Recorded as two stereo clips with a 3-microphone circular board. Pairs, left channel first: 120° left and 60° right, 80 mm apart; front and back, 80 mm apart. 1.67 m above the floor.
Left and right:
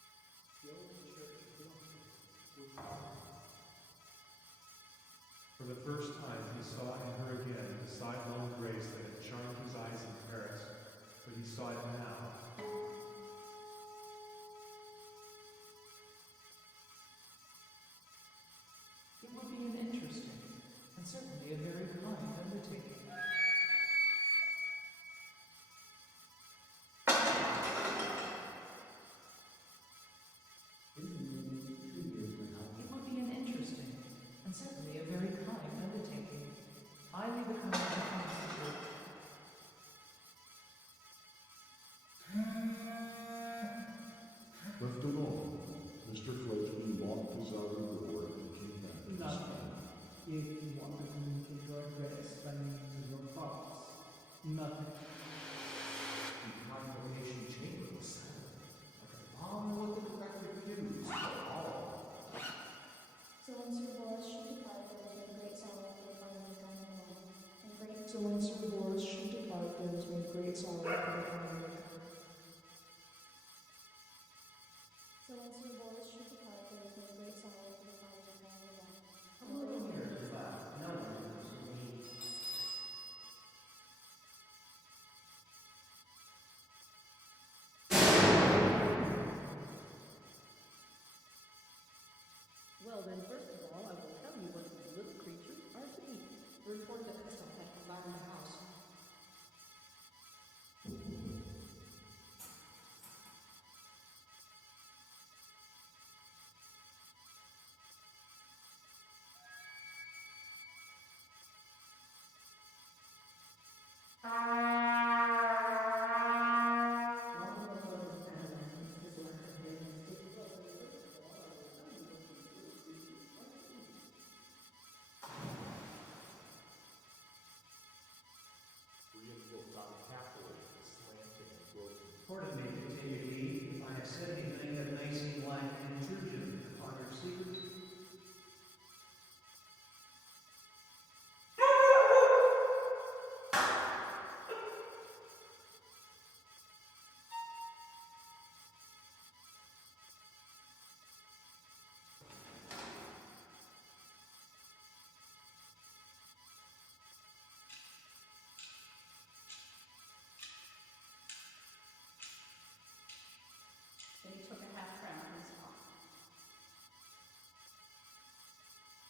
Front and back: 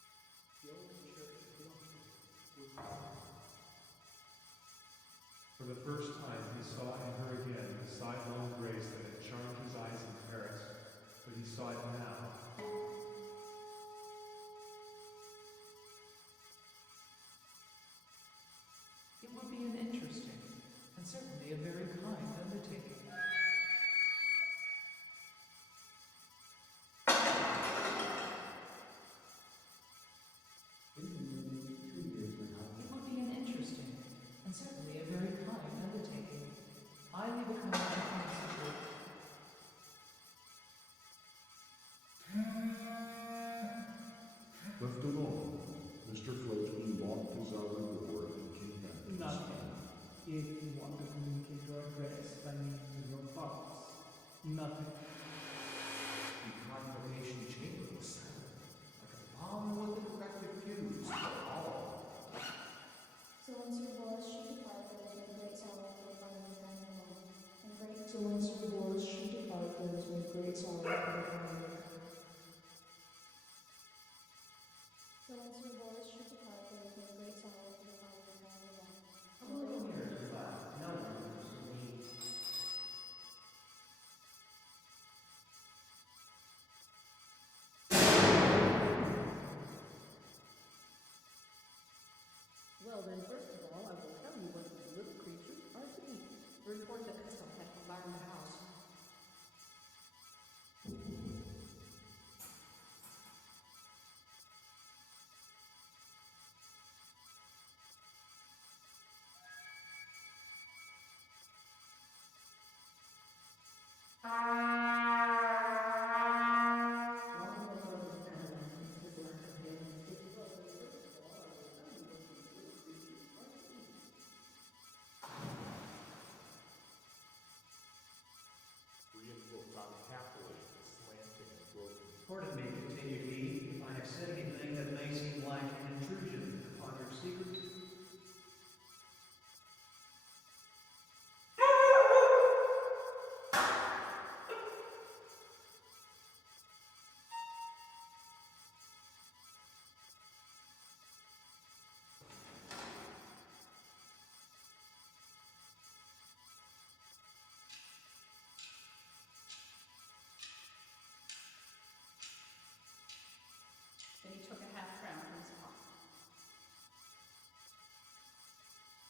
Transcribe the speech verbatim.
For the first time, he saw in her again the sidelong grace that had charmed his eyes in Paris, but he saw it now. It would be an interesting, and certainly a very kind undertaking. It would be an interesting, and certainly a very kind undertaking. I leave a kind of responsibility. Left alone, Mister Fledgling locked his outer door and came back to nothing. If you want to communicate your address by means of your box, nothing. The convocation chamber was silent, like a bomb with the corrective fuse for all. So when Sir Boris should depart, there was made great sorrow for the final time alone. And great so when Sir Boris should depart, there was made great sorrow for the final time. So when Sir Boris should depart, there was made great sorrow for the final time alone. I'm a little near to that. No one knows me. Well then, first of all, I will tell you what these little creatures are to eat. The report that Crystal had from around the house. Pardon me, continued he, if I have said anything that may seem like an intrusion upon your secret. Then he took a half crown from his pocket.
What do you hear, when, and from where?
0.6 s a man speaking: 110° left, 1.3 m
2.8 s a thud: 145° right, 1.5 m
5.6 s a man speaking: 155° left, 1.0 m
12.6 s a guitar: 5° right, 0.6 m
19.2 s a woman speaking: 105° left, 1.0 m
23.1 s a flute: 55° left, 0.9 m
27.1 s breaking glass: 30° right, 1.2 m
30.9 s a man speaking: 140° right, 1.9 m
32.8 s a woman speaking: 170° right, 1.2 m
37.7 s breaking glass: 45° left, 1.8 m
42.2 s a phone buzzing: 160° left, 1.4 m
44.8 s a man speaking: 135° left, 0.8 m
49.0 s a woman speaking: 105° right, 0.8 m
55.0 s a hair dryer: 45° left, 0.5 m
56.4 s a man speaking: 90° left, 1.1 m
61.0 s a zipper: 55° left, 0.6 m
63.4 s a woman speaking: 140° right, 1.1 m
68.1 s a woman speaking: 30° left, 1.1 m
70.8 s a dog barking: 80° right, 1.2 m
75.2 s a woman speaking: 60° right, 0.6 m
79.4 s a woman speaking: 120° right, 1.4 m
82.0 s a bell: 130° right, 2 m
87.9 s a door slam: 145° right, 1.8 m
92.8 s a woman speaking: 135° right, 0.5 m
96.7 s a woman speaking: 60° right, 0.8 m
100.8 s knocking: 150° right, 1.4 m
102.4 s cutlery clinking: 25° left, 1.3 m
109.3 s a flute: 10° left, 0.6 m
114.2 s a trumpet: 75° left, 2 m
117.3 s a woman speaking: 120° left, 1.6 m
120.3 s a woman speaking: 120° left, 1.7 m
125.2 s a splash: 55° left, 1.7 m
129.1 s a man speaking: 60° right, 0.7 m
132.3 s a man speaking: 80° left, 1.4 m
137.5 s a piano: 130° left, 0.5 m
141.6 s a dog barking: 140° left, 1.8 m
143.5 s a clap: 145° right, 1.1 m
147.3 s a violin: 125° right, 0.8 m
152.2 s a crack: 130° right, 1.4 m
157.7 s ticking: 175° left, 0.8 m
164.2 s a woman speaking: 95° right, 1.1 m